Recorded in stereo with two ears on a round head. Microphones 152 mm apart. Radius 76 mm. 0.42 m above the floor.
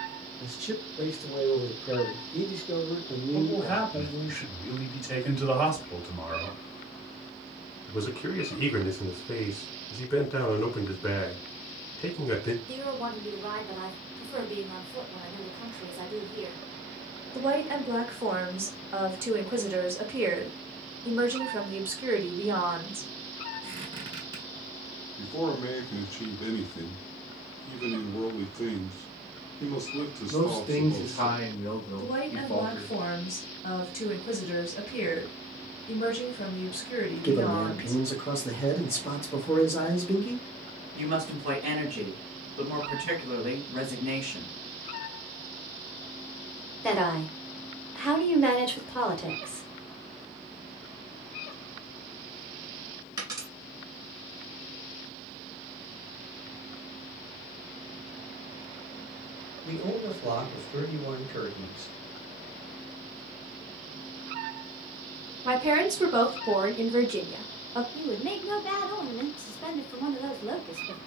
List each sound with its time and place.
0.4 s a man speaking: centre (ahead or behind), 1.5 m; by 4.3 s 5° left (ahead or behind), 1.1 m
3.3 s a man speaking: centre (ahead or behind), 2 m
7.9 s a man speaking: 20° left (ahead or behind), 1.1 m
12.6 s a woman speaking: 25° right (ahead or behind), 1.2 m
17.3 s a woman speaking: 15° right (ahead or behind), 1.0 m
23.6 s a squeak: 25° right (ahead or behind), 1.5 m
25.2 s a man speaking: 20° left (ahead or behind), 0.8 m
30.3 s a man speaking: 35° left (ahead or behind), 1.4 m
32.0 s a woman speaking: 45° left (ahead or behind), 1.2 m
37.1 s a man speaking: 15° left (ahead or behind), 0.9 m
41.0 s a woman speaking: 50° right (ahead or behind), 1.8 m
46.8 s a woman speaking: 5° left (ahead or behind), 1.0 m
53.2 s a dropped coin: 20° right (ahead or behind), 1.8 m
59.6 s a man speaking: 35° right (ahead or behind), 2 m
65.5 s a woman speaking: 25° right (ahead or behind), 0.9 m
67.9 s a woman speaking: 10° left (ahead or behind), 0.8 m